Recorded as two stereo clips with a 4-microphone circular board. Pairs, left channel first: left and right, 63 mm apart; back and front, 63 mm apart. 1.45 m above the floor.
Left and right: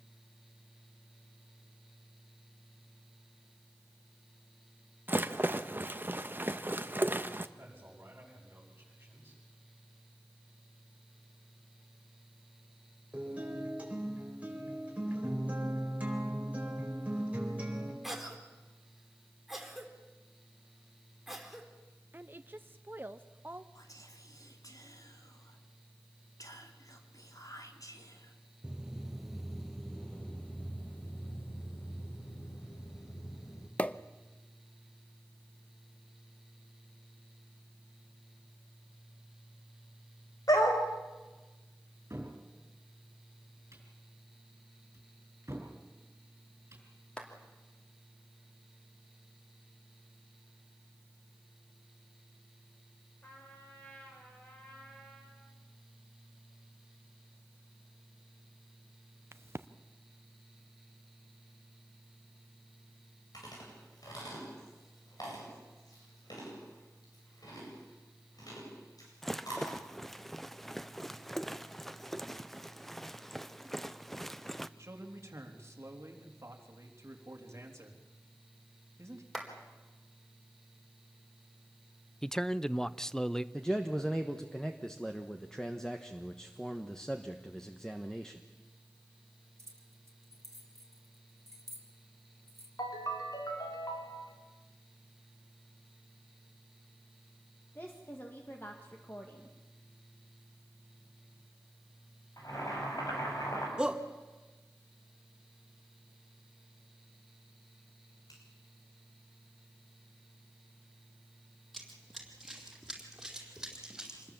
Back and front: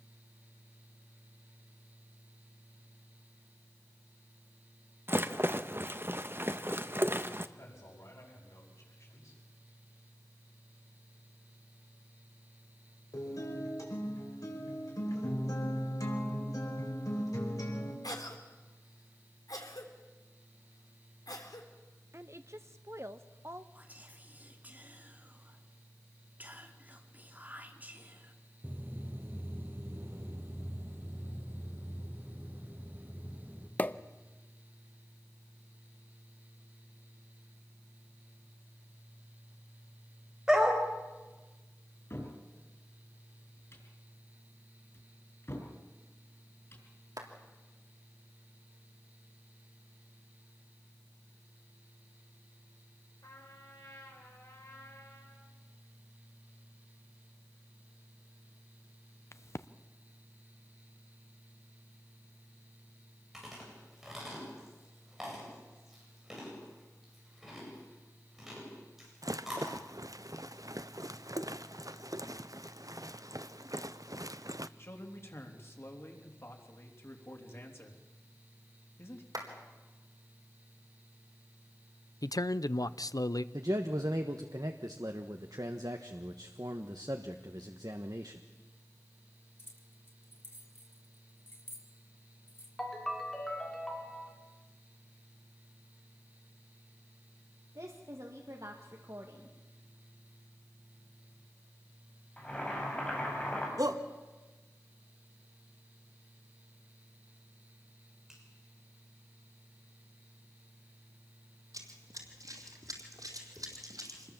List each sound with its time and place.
5.1 s a rattle: 40° right, 0.9 m
7.6 s a man speaking: 145° right, 6 m
13.1 s a guitar: 160° right, 5 m
18.0 s a cough: 175° right, 4 m
22.1 s a woman speaking: 35° right, 0.7 m
23.8 s whispering: 65° left, 3 m
28.6 s footsteps: 30° right, 1.8 m; by 33.7 s 60° left, 3.5 m
33.8 s a pop: 140° left, 0.6 m
40.5 s a dog barking: 80° left, 3.5 m
42.1 s a cupboard door: 130° right, 5 m
47.2 s a clap: 15° left, 3 m
53.2 s a trumpet: 150° left, 5.5 m
59.3 s a crack: 135° right, 0.6 m
63.3 s chewing: 85° left, 9 m
69.2 s a rattle: 5° left, 0.6 m
74.8 s a man speaking: 130° right, 3.5 m
79.3 s a clap: 5° left, 4 m
82.2 s a man speaking: 170° left, 0.6 m
83.5 s a man speaking: 10° left, 1.2 m
89.6 s keys jangling: 130° right, 3 m
92.8 s a ringtone: 95° left, 3 m
97.8 s a woman speaking: 30° left, 2 m
102.4 s boiling: 110° left, 6.5 m
103.8 s a shout: 15° right, 1.7 m
108.3 s a finger snap: 85° left, 6.5 m
111.7 s running footsteps: straight ahead, 3.5 m; by 114.3 s 10° right, 4.5 m